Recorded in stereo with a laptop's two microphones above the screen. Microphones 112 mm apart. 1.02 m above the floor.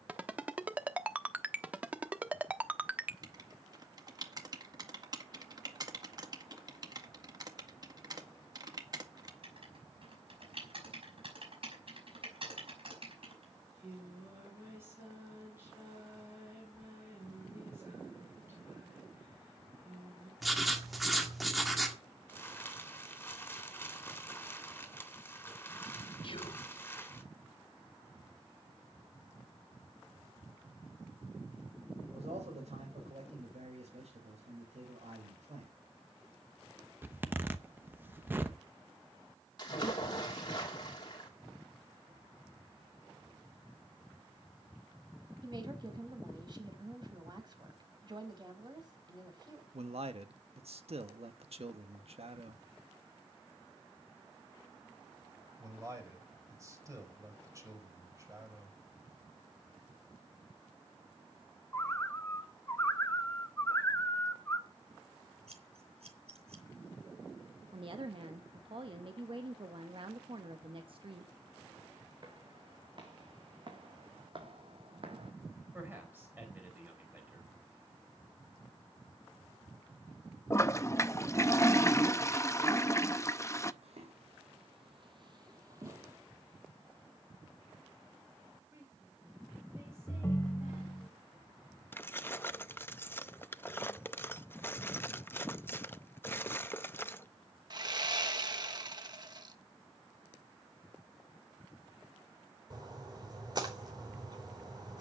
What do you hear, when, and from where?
0.1 s a ringtone: 15° right (ahead or behind), 1.0 m
3.2 s writing: 35° right (ahead or behind), 1.8 m
9.4 s writing: 55° right (ahead or behind), 5.5 m
13.5 s singing: 20° right (ahead or behind), 5.5 m
20.4 s writing: centre (ahead or behind), 1.9 m
22.3 s crumpling: 20° left (ahead or behind), 3 m
26.2 s whispering: 50° left (ahead or behind), 0.8 m
32.0 s a man speaking: 85° right, 4.5 m
37.0 s a zipper: 20° right (ahead or behind), 0.9 m
39.6 s a splash: 40° left (ahead or behind), 3 m
45.4 s a woman speaking: 40° right (ahead or behind), 5 m
49.7 s a man speaking: 65° right (ahead or behind), 1.5 m
55.6 s a man speaking: 30° right (ahead or behind), 6 m
61.7 s a bird: 25° left (ahead or behind), 0.8 m
65.5 s scissors: 65° right (ahead or behind), 8 m
67.7 s a woman speaking: 50° right (ahead or behind), 1.1 m
72.2 s footsteps: 40° right (ahead or behind), 3.5 m; by 75.3 s 55° right (ahead or behind), 1.8 m
75.7 s a man speaking: 20° right (ahead or behind), 4.5 m
80.5 s a toilet flushing: 25° left (ahead or behind), 0.6 m
83.8 s footsteps: 70° right (ahead or behind), 3 m; by 86.2 s 20° right (ahead or behind), 1.9 m
88.7 s a woman speaking: 25° right (ahead or behind), 5.5 m
90.1 s a ringtone: 25° left (ahead or behind), 0.6 m
91.9 s keys jangling: 20° left (ahead or behind), 0.5 m
97.7 s sawing: 40° right (ahead or behind), 1.3 m
102.7 s a splash: 40° right (ahead or behind), 4.5 m